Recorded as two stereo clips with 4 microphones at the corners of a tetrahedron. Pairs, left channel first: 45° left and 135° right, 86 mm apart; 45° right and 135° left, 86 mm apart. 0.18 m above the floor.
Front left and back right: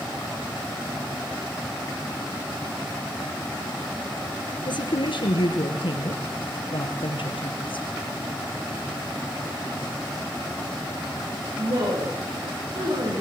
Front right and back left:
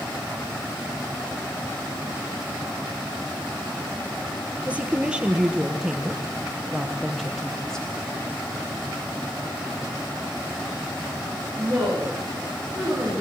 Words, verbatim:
Has he commissioned you to attend it rather than to attend? No.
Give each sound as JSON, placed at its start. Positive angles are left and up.
{"t": 4.7, "sound": "a woman speaking", "azimuth_deg": 65, "distance_m": 3.0}
{"t": 11.6, "sound": "a woman speaking", "azimuth_deg": -140, "distance_m": 9.5}